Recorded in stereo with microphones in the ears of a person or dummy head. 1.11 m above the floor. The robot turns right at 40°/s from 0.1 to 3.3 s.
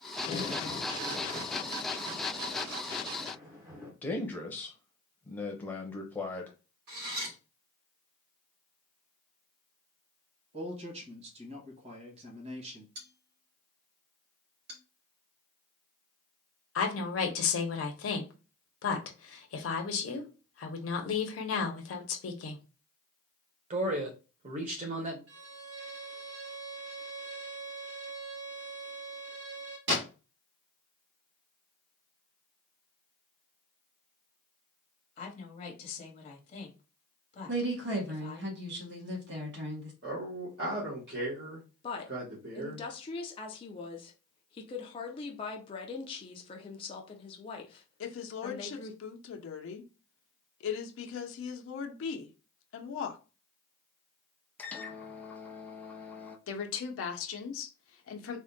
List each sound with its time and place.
0.2 s a crack: 35° left (ahead or behind), 0.8 m; by 3.9 s 15° right (ahead or behind), 0.8 m
4.0 s a man speaking: 10° left (ahead or behind), 0.7 m
6.9 s cutlery clinking: 70° right (ahead or behind), 1.7 m
10.5 s a man speaking: 35° right (ahead or behind), 1.3 m
12.9 s a bell: 70° right (ahead or behind), 2.0 m
16.8 s a woman speaking: 75° left (ahead or behind), 0.9 m
23.7 s a man speaking: 40° right (ahead or behind), 0.9 m
25.3 s a violin: 75° right (ahead or behind), 1.4 m
29.9 s a gunshot: 70° right (ahead or behind), 1.8 m
35.2 s a woman speaking: 35° left (ahead or behind), 1.2 m
37.5 s a woman speaking: 70° right (ahead or behind), 1.7 m
40.0 s a man speaking: 55° right (ahead or behind), 1.1 m
41.8 s a woman speaking: 25° left (ahead or behind), 0.6 m
48.0 s a woman speaking: 75° left (ahead or behind), 0.8 m
54.6 s a microwave: 10° left (ahead or behind), 0.5 m
56.5 s a woman speaking: 80° left, 0.8 m